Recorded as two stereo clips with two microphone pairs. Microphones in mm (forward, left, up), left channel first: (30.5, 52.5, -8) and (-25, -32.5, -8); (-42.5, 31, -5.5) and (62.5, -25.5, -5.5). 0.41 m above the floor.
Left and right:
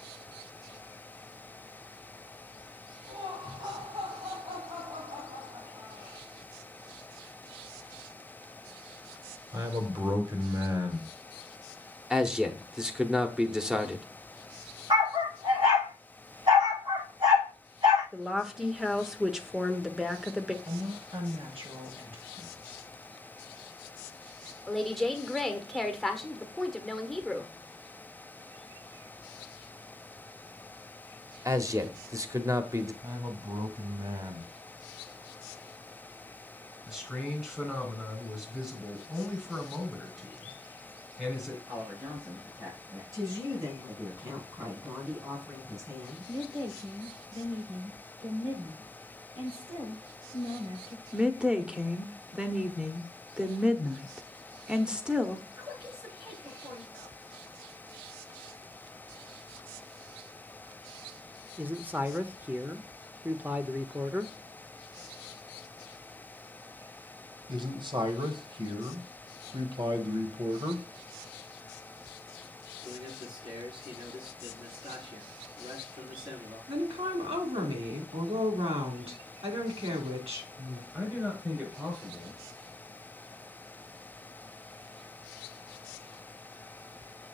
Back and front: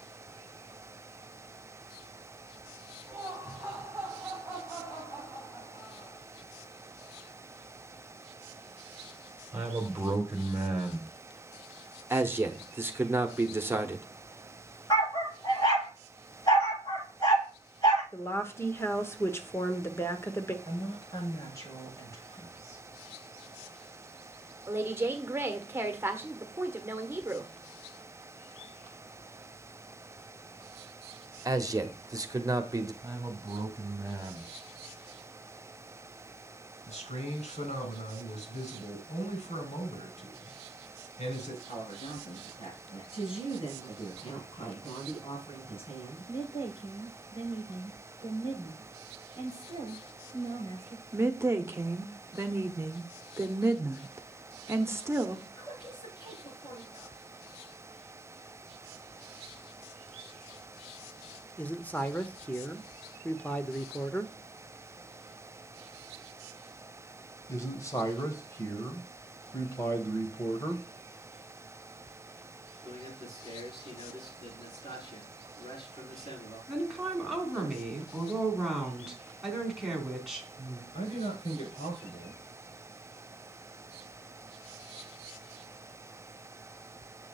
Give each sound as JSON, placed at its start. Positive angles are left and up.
{"t": 3.1, "sound": "laughter", "azimuth_deg": -95, "distance_m": 3.0}
{"t": 9.5, "sound": "a man speaking", "azimuth_deg": -100, "distance_m": 2.0}
{"t": 12.1, "sound": "a man speaking", "azimuth_deg": -50, "distance_m": 1.2}
{"t": 14.9, "sound": "a dog barking", "azimuth_deg": -155, "distance_m": 7.5}
{"t": 18.1, "sound": "a woman speaking", "azimuth_deg": 155, "distance_m": 1.0}
{"t": 20.6, "sound": "a woman speaking", "azimuth_deg": -150, "distance_m": 6.5}
{"t": 24.7, "sound": "a woman speaking", "azimuth_deg": -25, "distance_m": 1.3}
{"t": 31.4, "sound": "a man speaking", "azimuth_deg": -75, "distance_m": 1.1}
{"t": 33.0, "sound": "a man speaking", "azimuth_deg": -80, "distance_m": 2.0}
{"t": 36.9, "sound": "a man speaking", "azimuth_deg": 150, "distance_m": 4.0}
{"t": 41.7, "sound": "a man speaking", "azimuth_deg": 180, "distance_m": 5.0}
{"t": 43.1, "sound": "a woman speaking", "azimuth_deg": -175, "distance_m": 4.0}
{"t": 46.3, "sound": "a woman speaking", "azimuth_deg": -155, "distance_m": 7.5}
{"t": 51.1, "sound": "a woman speaking", "azimuth_deg": -55, "distance_m": 1.2}
{"t": 55.5, "sound": "a woman speaking", "azimuth_deg": -160, "distance_m": 7.5}
{"t": 61.6, "sound": "a man speaking", "azimuth_deg": -160, "distance_m": 0.8}
{"t": 67.5, "sound": "a man speaking", "azimuth_deg": -150, "distance_m": 1.5}
{"t": 72.8, "sound": "a man speaking", "azimuth_deg": -160, "distance_m": 7.5}
{"t": 76.7, "sound": "a woman speaking", "azimuth_deg": -115, "distance_m": 3.5}
{"t": 80.9, "sound": "a man speaking", "azimuth_deg": 165, "distance_m": 6.0}